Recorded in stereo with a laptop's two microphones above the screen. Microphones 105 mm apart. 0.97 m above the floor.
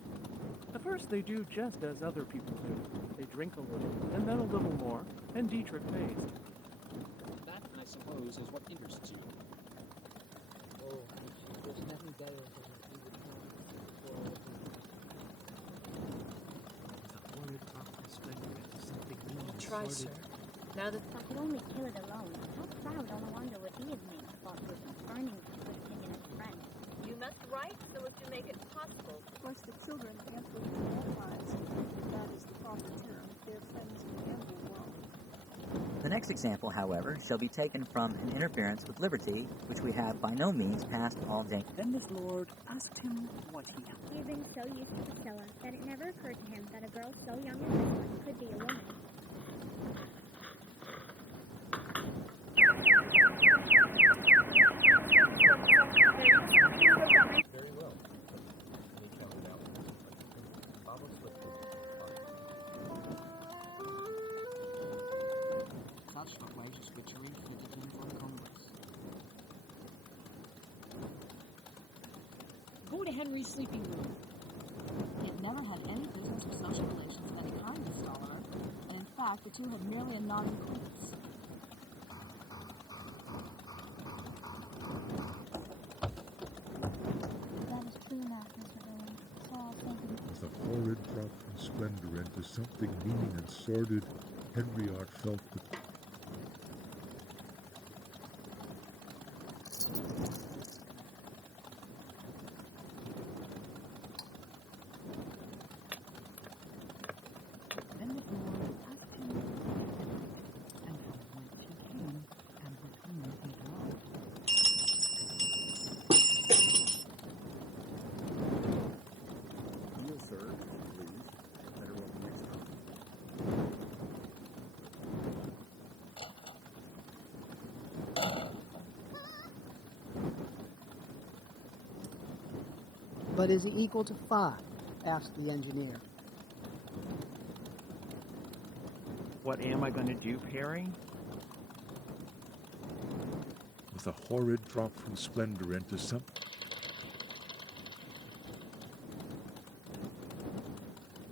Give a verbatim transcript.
At first they do just as other people do. They drink a little, and then a little more, and Dietrich pays. That, I suppose, is what interests you. Oh, there's nothing better than we would come for all of you. I want to talk to Svenja as something new. I'll try, sir. Now that if I could only kill it alone, how proud I wonder what he has made the thought was concerning the good king and his friends. You must write so as to make it possible. Once the children answer with their lives, that is the proper term, their friends in the animal world. The next example, however, shall be taken from an interference with liberty, which we have by no means passed all danger. Then this lord asked him what he had. He had been so used to Priscilla that it never occurred to him that a girl so young as this one could be a woman. Very well. They counted out. Pablo Swift. Such outrageous witchery fitted him for Congress. Go to Henry's sleeping room. He had never had any business or social relations of any kind with Scholar, and in fact the two had merely a nodding acquaintance. The horrid drop from splendor into something mean and sordid, Henriot felt that Then the Lord asked him and from whence he came and with whom he dwelt. Sir, please. Better welcome next time. But is he equal to five? Asked the engineer. What am I going to do, Perry? With a horrid drop from splendor into some...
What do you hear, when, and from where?
0.7 s a woman speaking: 20° left (ahead or behind)
7.4 s a man speaking: 60° left (ahead or behind)
10.8 s a man speaking: 55° left (ahead or behind)
17.0 s a man speaking: 5° left (ahead or behind)
19.4 s a woman speaking: centre (ahead or behind)
21.1 s a woman speaking: 15° left (ahead or behind)
27.0 s a woman speaking: 10° left (ahead or behind)
29.3 s a woman speaking: 30° left (ahead or behind)
36.0 s a man speaking: 30° right (ahead or behind)
41.7 s a woman speaking: 20° left (ahead or behind)
44.1 s a woman speaking: 15° right (ahead or behind)
48.6 s scissors: 10° left (ahead or behind)
52.6 s an alarm: 15° right (ahead or behind)
57.5 s a man speaking: 55° left (ahead or behind)
61.2 s a flute: 45° right (ahead or behind)
66.1 s a man speaking: 65° left (ahead or behind)
72.8 s a woman speaking: 75° left (ahead or behind)
75.2 s a woman speaking: 55° left (ahead or behind)
82.1 s hammering: 40° left (ahead or behind)
85.5 s running footsteps: 30° right (ahead or behind); by 87.4 s 35° left (ahead or behind)
87.7 s a woman speaking: 40° left (ahead or behind)
90.3 s a man speaking: centre (ahead or behind)
95.7 s a snare drum: 10° right (ahead or behind)
99.7 s keys jangling: 35° left (ahead or behind)
104.2 s cutlery clinking: 40° left (ahead or behind)
105.9 s chopping: 15° right (ahead or behind)
108.0 s a woman speaking: 15° left (ahead or behind)
114.5 s a bell: 75° right (ahead or behind)
120.0 s a man speaking: 25° right (ahead or behind)
126.2 s a door slam: 60° left (ahead or behind)
129.1 s singing: 40° left (ahead or behind)
133.3 s a man speaking: 45° left (ahead or behind)
139.4 s a woman speaking: 15° left (ahead or behind)
143.9 s a man speaking: centre (ahead or behind)
146.4 s a rattle: 55° left (ahead or behind)